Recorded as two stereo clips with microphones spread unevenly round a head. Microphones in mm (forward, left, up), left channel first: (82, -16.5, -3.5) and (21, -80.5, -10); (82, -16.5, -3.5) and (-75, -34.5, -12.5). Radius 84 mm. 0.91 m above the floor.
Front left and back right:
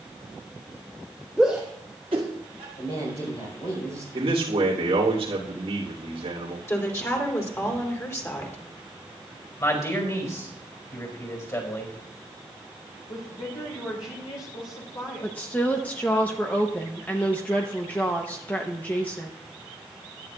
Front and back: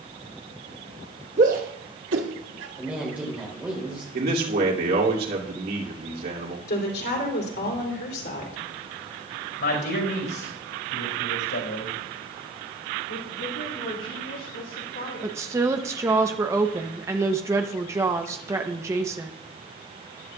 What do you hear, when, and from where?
1.4 s a shout: 135° left, 0.8 m; by 2.7 s straight behind, 1.7 m
2.8 s a woman speaking: 105° left, 4.5 m
4.1 s a man speaking: 155° right, 3 m
6.7 s a woman speaking: 15° right, 3.5 m
9.6 s a man speaking: 10° right, 5 m
13.1 s a woman speaking: 15° left, 3 m
15.2 s a woman speaking: 125° left, 0.8 m